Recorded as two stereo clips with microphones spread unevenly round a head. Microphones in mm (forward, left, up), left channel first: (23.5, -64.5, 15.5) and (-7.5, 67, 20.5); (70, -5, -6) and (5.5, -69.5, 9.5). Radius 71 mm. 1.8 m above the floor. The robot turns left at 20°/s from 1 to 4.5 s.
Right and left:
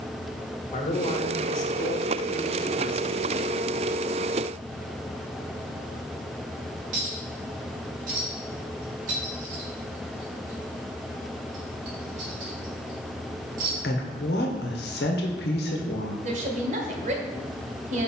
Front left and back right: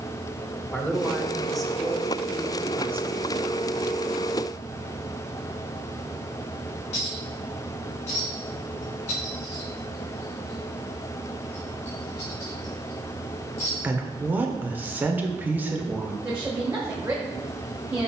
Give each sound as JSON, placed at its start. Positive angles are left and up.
{"t": 0.7, "sound": "a man speaking", "azimuth_deg": -40, "distance_m": 1.4}
{"t": 6.9, "sound": "a clink", "azimuth_deg": 75, "distance_m": 3.0}
{"t": 13.8, "sound": "a woman speaking", "azimuth_deg": -65, "distance_m": 1.4}
{"t": 16.2, "sound": "a woman speaking", "azimuth_deg": 145, "distance_m": 1.3}